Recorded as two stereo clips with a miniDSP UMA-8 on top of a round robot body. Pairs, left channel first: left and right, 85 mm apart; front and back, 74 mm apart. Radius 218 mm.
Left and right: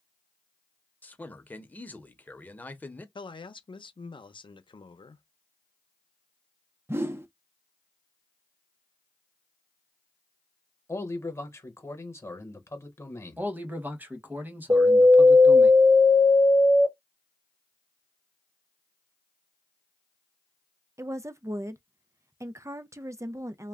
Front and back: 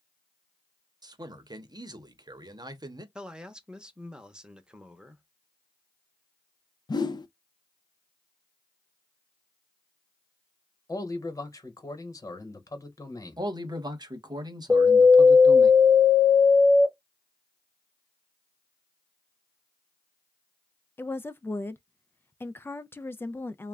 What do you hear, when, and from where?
1.0 s a man speaking: 160° left, 0.8 m
3.1 s a man speaking: 100° left, 0.7 m
6.9 s a whoosh: 30° right, 0.5 m
10.9 s a man speaking: 35° left, 1.1 m
13.4 s a man speaking: 160° right, 1.0 m
14.7 s an alarm: 75° right, 1.5 m
21.0 s a woman speaking: 50° right, 0.5 m